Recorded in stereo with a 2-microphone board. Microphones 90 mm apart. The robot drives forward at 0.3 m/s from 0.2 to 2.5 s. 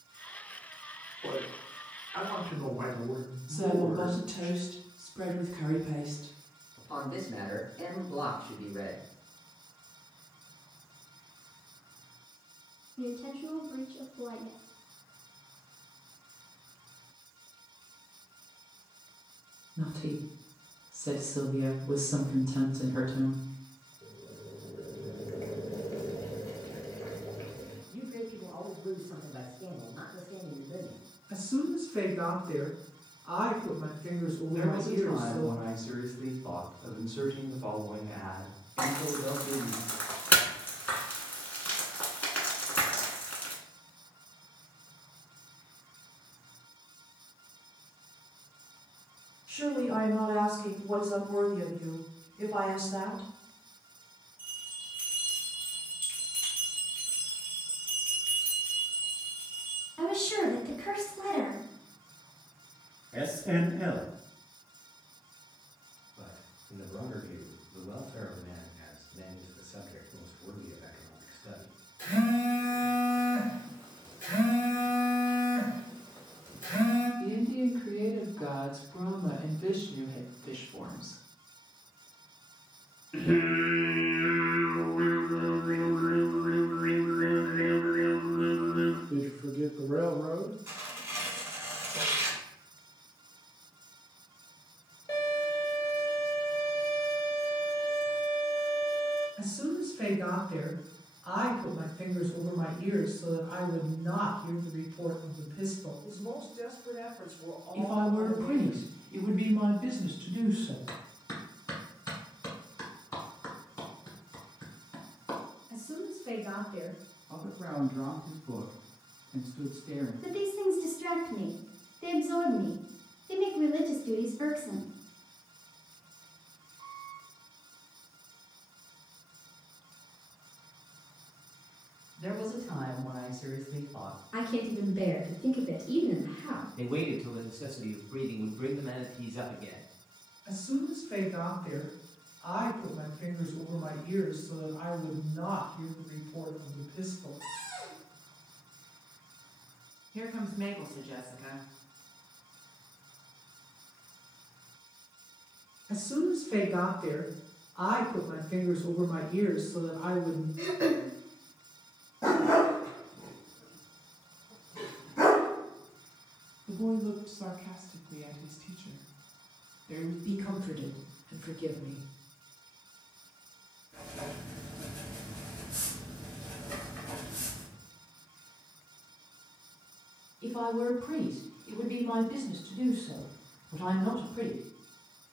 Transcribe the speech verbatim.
I want to know why the word serve on buttered toast, spread with curry paste. Upon this matter, M. Block should be read. An intentional breach of politeness. Naughty, said Sylvia with some contempt in her tone. You great people always lose something by scanning, notwithstanding your learning. As soon as Faye got there, I put my fingers over there my ears. There was a time so when I seriously thought of inserting the following ad in Philadelphia. Surely I am not asking what is unworthy of you, if I ask that. I was sure that the cursed letter... S N L. But in the broader view, the welfare of man as man is the subject most worthy of economic study. The Indian creative gods Brahma and Vishnu had fish forms. Did you forget the railroad? As soon as Faye got there, I put my fingers over my ears so that I would not hear the report of the pistol. His most desperate efforts were all... If I were a priest, it would be my business to do so. As soon as Faye got there, Father Brown dropped his book and stood staring. But these things distract me. They absorb me. They make religious duties irksome. There was a time when I seriously thought, I can't even bear to think of it, even in the house. They waited till the necessity of breathing would bring the manatees up again. As soon as Faye got there, I put my fingers over my ears so that I would not hear the report of the pistol. Here comes Mabel, said Jessica. As soon as Faye got there, I put my fingers over my ears so that I would... The boy looked sarcastically at his teacher. There would be comforted and forgive me. If I were a priest, it would be my business to do so, but I am not a priest.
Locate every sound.
1.2 s a man speaking: 20° right (ahead or behind), 1.7 m
3.5 s a woman speaking: 5° right (ahead or behind), 1.4 m
6.8 s a man speaking: 30° left (ahead or behind), 1.3 m
13.0 s a woman speaking: 15° right (ahead or behind), 1.4 m
19.8 s a woman speaking: 30° right (ahead or behind), 1.7 m
24.0 s boiling: 40° left (ahead or behind), 0.7 m
27.9 s a man speaking: 15° right (ahead or behind), 2.0 m
31.3 s a woman speaking: 20° right (ahead or behind), 1.5 m
34.5 s a woman speaking: 10° left (ahead or behind), 1.8 m
38.8 s frying: 20° left (ahead or behind), 0.7 m
49.5 s a woman speaking: 20° right (ahead or behind), 2.0 m
54.4 s a bell: 20° right (ahead or behind), 1.0 m
60.0 s a woman speaking: 10° left (ahead or behind), 1.1 m
63.1 s a man speaking: 20° right (ahead or behind), 1.1 m
66.2 s a man speaking: 20° right (ahead or behind), 1.4 m
72.0 s a phone buzzing: 25° left (ahead or behind), 1.2 m
77.2 s a woman speaking: 20° left (ahead or behind), 1.4 m
83.1 s singing: 15° left (ahead or behind), 0.7 m
89.1 s a man speaking: 5° right (ahead or behind), 1.3 m
90.7 s tearing paper: 30° right (ahead or behind), 0.6 m
95.1 s a violin: 40° left (ahead or behind), 0.8 m
99.4 s a woman speaking: centre (ahead or behind), 1.7 m
106.0 s a woman speaking: 20° left (ahead or behind), 1.9 m
107.7 s a woman speaking: 15° right (ahead or behind), 1.2 m
110.9 s a clap: 35° left (ahead or behind), 1.1 m
115.7 s a woman speaking: 20° right (ahead or behind), 1.9 m
117.3 s a man speaking: 15° right (ahead or behind), 1.1 m
120.2 s a woman speaking: 20° right (ahead or behind), 1.6 m
126.8 s a squeak: 70° right (ahead or behind), 0.8 m
132.2 s a woman speaking: 5° left (ahead or behind), 1.9 m
134.3 s a woman speaking: 5° right (ahead or behind), 1.8 m
136.8 s a man speaking: 5° right (ahead or behind), 1.1 m
140.4 s a woman speaking: 10° left (ahead or behind), 1.8 m
147.4 s a cupboard door: 40° left (ahead or behind), 0.7 m
150.1 s a woman speaking: 5° right (ahead or behind), 1.0 m
155.9 s a woman speaking: 5° left (ahead or behind), 1.1 m
160.6 s throat clearing: 30° right (ahead or behind), 0.5 m
162.2 s a dog barking: 35° left (ahead or behind), 1.5 m
166.7 s a woman speaking: 5° right (ahead or behind), 1.1 m
170.2 s a woman speaking: 20° left (ahead or behind), 1.8 m
173.9 s writing: 20° left (ahead or behind), 1.7 m
180.4 s a woman speaking: 30° left (ahead or behind), 1.2 m